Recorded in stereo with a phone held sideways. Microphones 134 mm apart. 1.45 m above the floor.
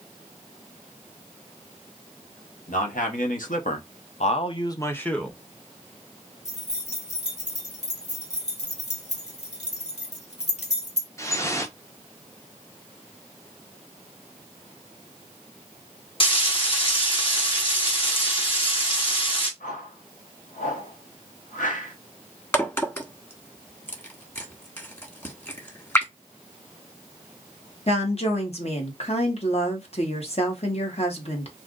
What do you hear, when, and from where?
2.7 s a man speaking: 80° left, 1.1 m; by 5.4 s centre (ahead or behind), 0.7 m
6.5 s keys jangling: 55° left (ahead or behind), 1.3 m
11.2 s dripping: 20° left (ahead or behind), 0.6 m
16.2 s frying: 45° left (ahead or behind), 1.3 m
19.6 s a whoosh: 75° left (ahead or behind), 0.8 m
22.5 s a crack: 15° left (ahead or behind), 1.1 m
27.9 s a woman speaking: 50° left (ahead or behind), 1.2 m